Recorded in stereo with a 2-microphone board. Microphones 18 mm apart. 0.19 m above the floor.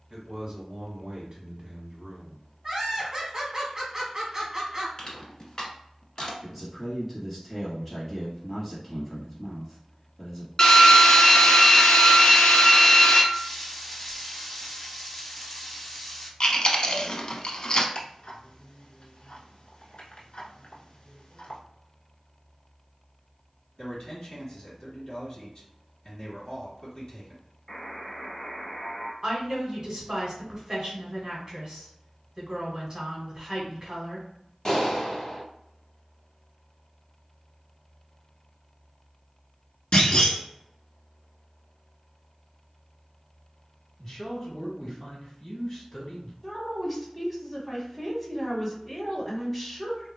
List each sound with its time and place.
0.1 s a man speaking: 30° right (ahead or behind), 1.1 m
2.6 s laughter: 30° right (ahead or behind), 1.1 m
5.0 s crushing: 35° left (ahead or behind), 1.4 m
6.4 s a man speaking: centre (ahead or behind), 1.0 m
10.6 s a drill: 35° left (ahead or behind), 1.0 m
13.3 s frying: 10° left (ahead or behind), 0.7 m
16.4 s chewing: 45° left (ahead or behind), 0.5 m
17.9 s ticking: 65° left (ahead or behind), 0.9 m
23.8 s a man speaking: 30° left (ahead or behind), 1.8 m
27.7 s a buzzer: 30° left (ahead or behind), 1.0 m
29.2 s a woman speaking: 30° right (ahead or behind), 1.5 m
34.6 s a clap: 20° left (ahead or behind), 1.9 m
39.9 s a clunk: 60° left (ahead or behind), 1.1 m
44.0 s a man speaking: 30° left (ahead or behind), 1.7 m
46.4 s a woman speaking: centre (ahead or behind), 1.0 m